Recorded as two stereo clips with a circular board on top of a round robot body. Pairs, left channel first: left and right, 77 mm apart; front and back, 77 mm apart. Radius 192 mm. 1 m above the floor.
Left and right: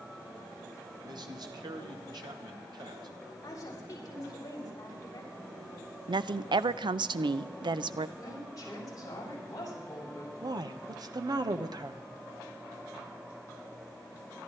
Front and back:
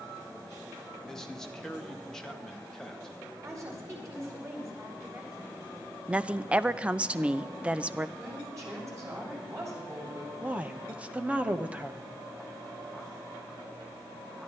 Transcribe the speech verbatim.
Missus Carrie Chapman Cat. I shall speak to Mister Williams about the event. Nothing ever comes to me that is worth. Chances are it was a full moon. Why? What's the matter with her?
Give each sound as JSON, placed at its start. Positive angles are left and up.
{"t": 1.0, "sound": "a man speaking", "azimuth_deg": -85, "distance_m": 2.0}
{"t": 3.4, "sound": "a woman speaking", "azimuth_deg": 130, "distance_m": 7.0}
{"t": 6.1, "sound": "a woman speaking", "azimuth_deg": -105, "distance_m": 0.5}
{"t": 8.2, "sound": "a woman speaking", "azimuth_deg": 130, "distance_m": 7.5}
{"t": 10.4, "sound": "a woman speaking", "azimuth_deg": -110, "distance_m": 1.2}